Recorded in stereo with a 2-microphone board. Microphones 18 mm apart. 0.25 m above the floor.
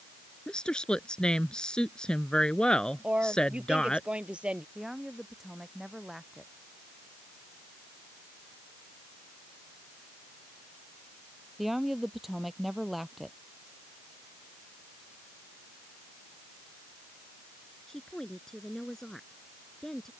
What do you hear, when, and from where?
0.5 s a woman speaking: 50° left (ahead or behind)
3.0 s a woman speaking: 75° right (ahead or behind)
4.8 s a woman speaking: 15° right (ahead or behind)
11.6 s a woman speaking: 5° right (ahead or behind)
17.9 s a woman speaking: 25° left (ahead or behind)